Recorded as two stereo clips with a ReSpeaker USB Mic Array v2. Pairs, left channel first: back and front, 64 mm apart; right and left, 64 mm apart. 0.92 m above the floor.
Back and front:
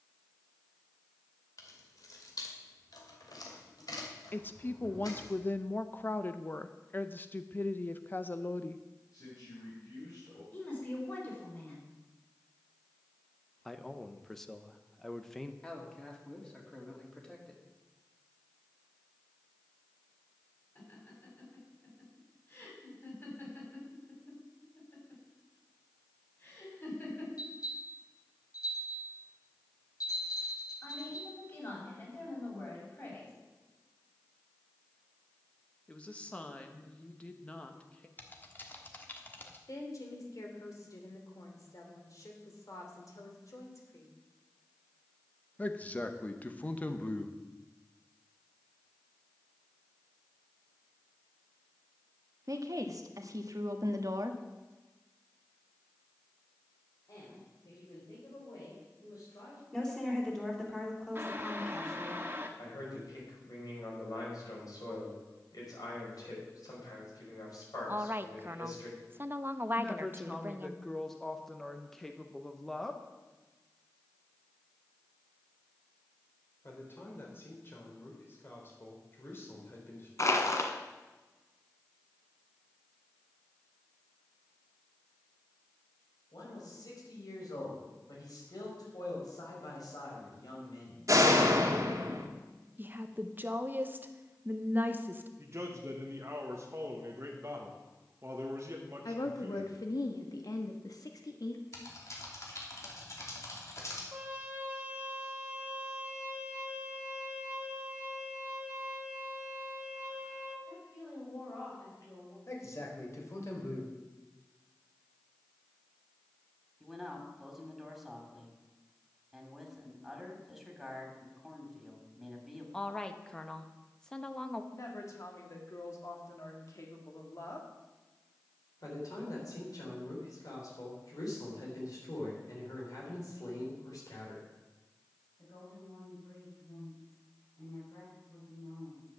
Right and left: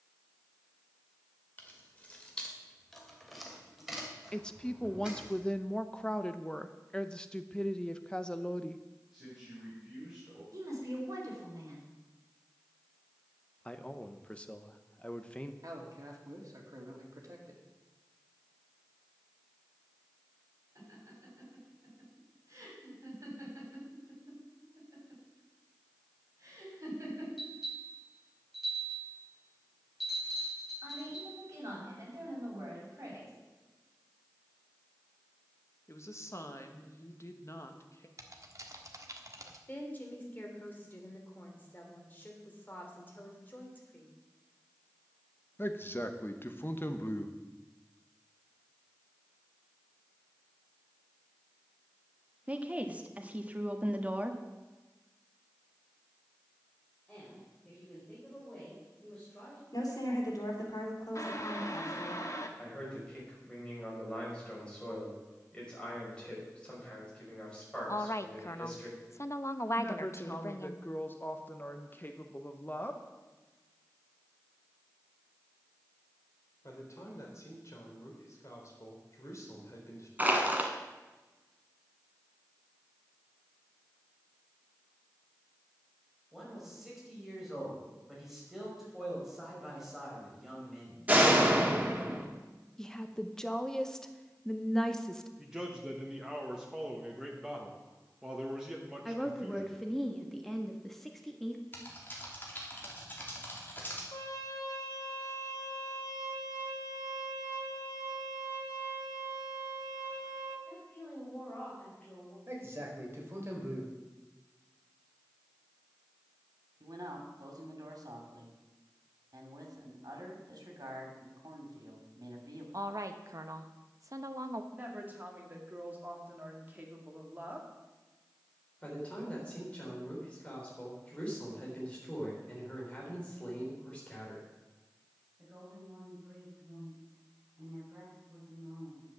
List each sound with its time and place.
1.6 s keys jangling: 150° right, 1.9 m; by 5.3 s 165° left, 3.5 m
4.3 s a woman speaking: 155° right, 0.6 m
9.1 s a man speaking: 175° left, 6 m
10.5 s a woman speaking: 125° left, 4.5 m
13.7 s a man speaking: 105° right, 0.7 m
15.6 s a man speaking: 105° left, 2.5 m
20.8 s laughter: 130° left, 6 m
27.4 s a bell: 175° left, 7 m
30.8 s a woman speaking: 135° left, 6 m
35.9 s a woman speaking: 115° right, 1.3 m
38.2 s typing on a keyboard: 120° left, 1.3 m
39.7 s a woman speaking: 150° right, 2.5 m
45.6 s a man speaking: 125° right, 0.9 m
52.5 s a woman speaking: 25° left, 1.2 m
57.1 s a woman speaking: 170° right, 3.5 m
59.7 s a woman speaking: 100° right, 3.5 m
61.1 s boiling: 55° right, 1.2 m
62.6 s a man speaking: 165° right, 5.5 m
67.9 s a woman speaking: 50° right, 0.7 m
69.8 s a woman speaking: 100° right, 0.9 m
76.6 s a man speaking: 130° right, 3 m
80.2 s crushing: 150° left, 1.6 m
86.3 s a man speaking: 175° left, 4 m
91.1 s a door slam: 25° left, 1.8 m
92.8 s a woman speaking: 15° right, 0.9 m
95.4 s a man speaking: 15° left, 1.3 m
99.0 s a woman speaking: 175° right, 1.2 m
101.7 s typing on a keyboard: 145° right, 2.5 m
104.1 s a trumpet: 70° right, 1.8 m
110.7 s a woman speaking: 160° right, 5 m
112.5 s a man speaking: 140° left, 3 m
116.8 s a man speaking: 90° left, 2.5 m
122.7 s a woman speaking: 105° left, 1.0 m
124.7 s a woman speaking: 150° left, 2 m
128.8 s a man speaking: 160° right, 4 m
135.4 s a woman speaking: 150° left, 5 m